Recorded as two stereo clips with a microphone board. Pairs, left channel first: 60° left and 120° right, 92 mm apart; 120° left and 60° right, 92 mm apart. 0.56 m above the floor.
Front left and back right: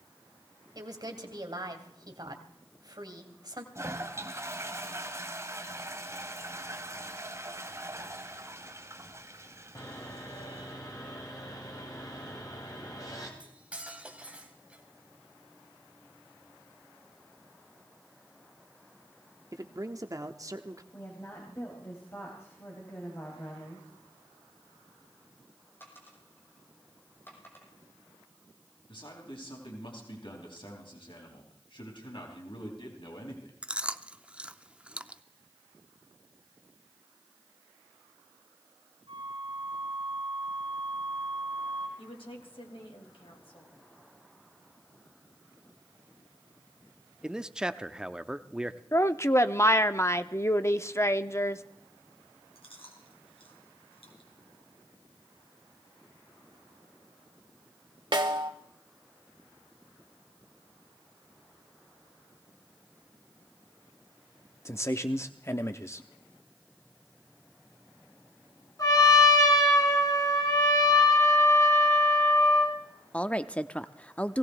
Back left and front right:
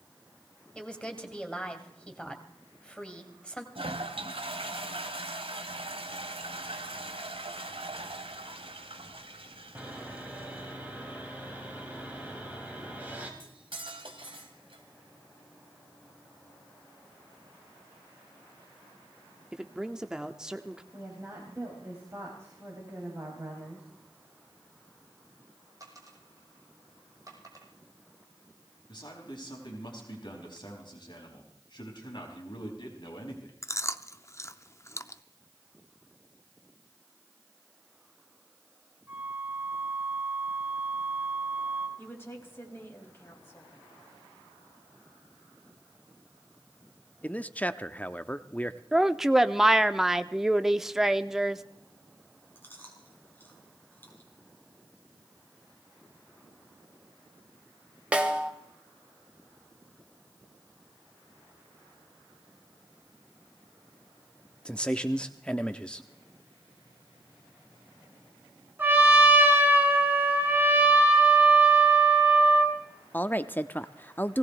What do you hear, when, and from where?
0.8 s a woman speaking: 155° right, 2.5 m
3.8 s a toilet flushing: 60° right, 1.4 m
9.8 s sawing: 10° left, 3.5 m
13.4 s cutlery clinking: 45° right, 2 m
19.5 s a man speaking: 140° right, 0.9 m
20.9 s a woman speaking: straight ahead, 3.5 m
25.8 s a dropped coin: 5° right, 3.5 m
28.9 s a man speaking: 85° left, 4 m
33.6 s chewing: 165° left, 0.6 m
39.1 s a flute: 125° right, 3 m
42.0 s a woman speaking: 55° left, 3.5 m
47.2 s a man speaking: 170° left, 0.6 m
48.9 s a woman speaking: 25° left, 0.7 m
52.5 s chewing: 50° left, 4.5 m
58.1 s a snare drum: 135° right, 1.8 m
64.7 s a man speaking: 50° left, 0.7 m
68.8 s a trumpet: 10° left, 2.5 m
73.1 s a woman speaking: 105° left, 0.6 m